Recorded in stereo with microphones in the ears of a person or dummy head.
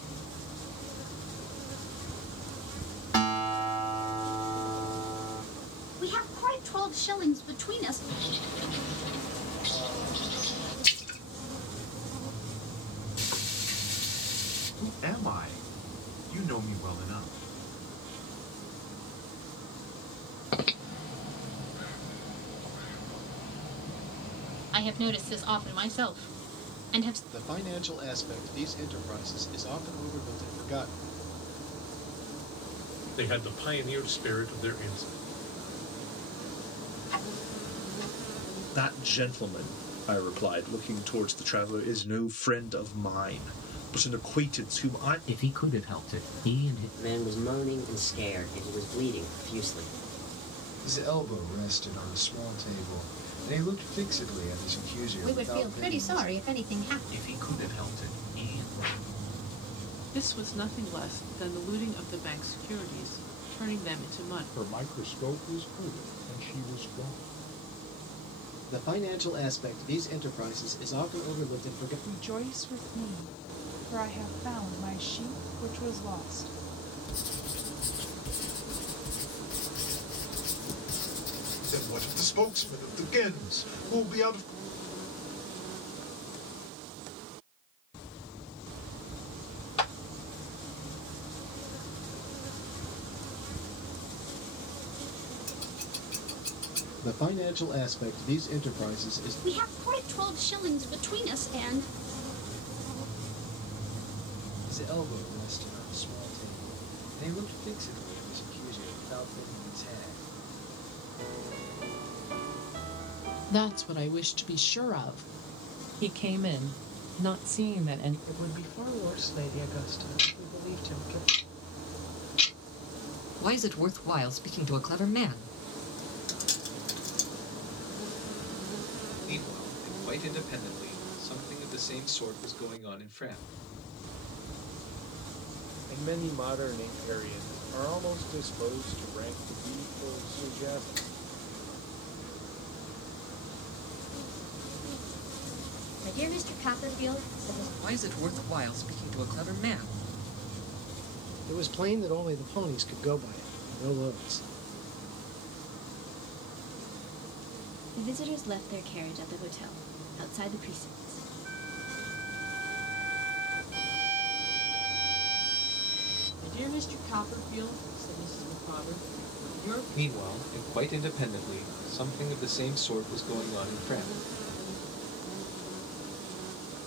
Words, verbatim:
We have quite twelve shillings between us. Who am I? You know me well enough. I have noticed this often myself, and have... The financial aspect of these enterprises is often overlooked and forgotten. They had the pioneer spirit of their ancestors. That gentleman, I replied, looking towards the traveler, is no friend of mine, but an acquaintance whom I... If he could have helped it, he and his... The man was moaning and scared, and he was bleeding profusely. His elbow rested on a small table, and he looked fixedly at his accuser. We would feel pretty sorry if anything happened. If he could have helped it, he and... This was nothing less than the looting of the bank's securities, turning them into mud. Her microscope was open, and she was gone. The financial aspect of these enterprises is often overlooked and forgotten. Rejoice with me, for I have found my sheep which was lost. Then what of the spokesman of the Gens, who will be out of... The financial aspect of these enterprises is... We have quite twelve shillings between us, and... His elbow rested on a small table, and he looked fixedly at his accuser without lifting his head. That's what I wish to be sure of. He came in, not seeing that, and... It would be far worse, Lady Augusta, if we believed him guilty. Why is it worthwhile speaking to a clever man? Meanwhile, and quite independently, something of the same sort was going on in France. And many modern Imperians are almost disposed to rank the beef of Sir Jasper. My dear Mister Copperfield, why is it worthwhile speaking to a clever man? It was plain that only the ponies could go by it, no loads. The visitors left their carriage at the hotel, outside the precincts. My dear Mister Copperfield, said Missus Micawber, your... Meanwhile, and quite independently, something of the same sort was going on in France.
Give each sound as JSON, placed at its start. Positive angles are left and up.
{"t": 3.1, "sound": "a guitar", "side_deg": 15, "distance_m": 1.3}
{"t": 6.0, "sound": "a woman speaking", "side_deg": 65, "distance_m": 1.4}
{"t": 8.1, "sound": "a bird", "side_deg": 30, "distance_m": 0.6}
{"t": 10.8, "sound": "a splash", "side_deg": 50, "distance_m": 1.2}
{"t": 13.2, "sound": "frying", "side_deg": 65, "distance_m": 1.4}
{"t": 14.8, "sound": "a man speaking", "side_deg": 85, "distance_m": 1.8}
{"t": 20.5, "sound": "breathing", "side_deg": 50, "distance_m": 0.7}
{"t": 24.7, "sound": "a woman speaking", "side_deg": -30, "distance_m": 0.7}
{"t": 27.3, "sound": "a man speaking", "side_deg": 0, "distance_m": 0.9}
{"t": 33.2, "sound": "a man speaking", "side_deg": 60, "distance_m": 1.4}
{"t": 37.0, "sound": "ticking", "side_deg": 60, "distance_m": 1.5}
{"t": 38.8, "sound": "a man speaking", "side_deg": 35, "distance_m": 0.6}
{"t": 45.3, "sound": "a man speaking", "side_deg": 75, "distance_m": 0.5}
{"t": 47.0, "sound": "a man speaking", "side_deg": 30, "distance_m": 1.0}
{"t": 50.8, "sound": "a man speaking", "side_deg": 15, "distance_m": 1.3}
{"t": 55.2, "sound": "a woman speaking", "side_deg": -75, "distance_m": 0.9}
{"t": 57.1, "sound": "a man speaking", "side_deg": 75, "distance_m": 1.5}
{"t": 58.8, "sound": "a whoosh", "side_deg": 40, "distance_m": 0.5}
{"t": 60.1, "sound": "a woman speaking", "side_deg": 10, "distance_m": 0.6}
{"t": 64.5, "sound": "a man speaking", "side_deg": 30, "distance_m": 0.5}
{"t": 68.7, "sound": "a man speaking", "side_deg": 45, "distance_m": 1.0}
{"t": 72.0, "sound": "a woman speaking", "side_deg": 0, "distance_m": 0.9}
{"t": 77.1, "sound": "writing", "side_deg": 70, "distance_m": 0.8}
{"t": 81.7, "sound": "a man speaking", "side_deg": 75, "distance_m": 1.6}
{"t": 89.8, "sound": "a clap", "side_deg": 35, "distance_m": 1.0}
{"t": 95.5, "sound": "scissors", "side_deg": 15, "distance_m": 1.5}
{"t": 97.0, "sound": "a man speaking", "side_deg": 35, "distance_m": 0.7}
{"t": 99.4, "sound": "a woman speaking", "side_deg": -30, "distance_m": 0.5}
{"t": 104.7, "sound": "a man speaking", "side_deg": 10, "distance_m": 1.4}
{"t": 111.2, "sound": "a piano", "side_deg": -35, "distance_m": 0.6}
{"t": 113.5, "sound": "a woman speaking", "side_deg": 55, "distance_m": 0.5}
{"t": 116.0, "sound": "a woman speaking", "side_deg": -45, "distance_m": 0.6}
{"t": 118.3, "sound": "a woman speaking", "side_deg": 70, "distance_m": 1.4}
{"t": 120.2, "sound": "ticking", "side_deg": 35, "distance_m": 0.5}
{"t": 123.4, "sound": "a man speaking", "side_deg": 80, "distance_m": 0.6}
{"t": 126.0, "sound": "chewing", "side_deg": 65, "distance_m": 1.5}
{"t": 129.3, "sound": "a man speaking", "side_deg": 55, "distance_m": 1.5}
{"t": 135.9, "sound": "a man speaking", "side_deg": -30, "distance_m": 0.6}
{"t": 140.9, "sound": "a finger snap", "side_deg": 20, "distance_m": 1.5}
{"t": 146.0, "sound": "a woman speaking", "side_deg": 45, "distance_m": 0.6}
{"t": 147.8, "sound": "a man speaking", "side_deg": -60, "distance_m": 0.7}
{"t": 151.5, "sound": "a man speaking", "side_deg": -35, "distance_m": 0.5}
{"t": 158.0, "sound": "a woman speaking", "side_deg": -30, "distance_m": 0.5}
{"t": 161.4, "sound": "a flute", "side_deg": -5, "distance_m": 1.0}
{"t": 163.7, "sound": "a violin", "side_deg": -10, "distance_m": 0.6}
{"t": 166.4, "sound": "a woman speaking", "side_deg": 90, "distance_m": 1.8}
{"t": 169.9, "sound": "a man speaking", "side_deg": 30, "distance_m": 0.9}